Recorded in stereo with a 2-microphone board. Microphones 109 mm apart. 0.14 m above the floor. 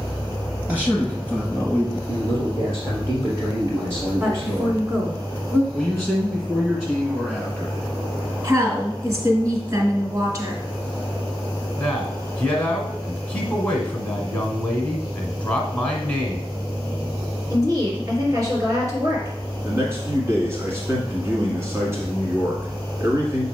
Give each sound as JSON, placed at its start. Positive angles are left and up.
{"t": 0.7, "sound": "a man speaking", "side_deg": -10, "distance_m": 2.5}
{"t": 2.1, "sound": "a man speaking", "side_deg": -25, "distance_m": 3.0}
{"t": 4.2, "sound": "a woman speaking", "side_deg": -20, "distance_m": 1.3}
{"t": 5.7, "sound": "a man speaking", "side_deg": -5, "distance_m": 3.5}
{"t": 8.4, "sound": "a woman speaking", "side_deg": -35, "distance_m": 1.8}
{"t": 11.8, "sound": "a man speaking", "side_deg": 15, "distance_m": 1.4}
{"t": 17.5, "sound": "a woman speaking", "side_deg": -35, "distance_m": 3.0}
{"t": 19.6, "sound": "a man speaking", "side_deg": -25, "distance_m": 1.4}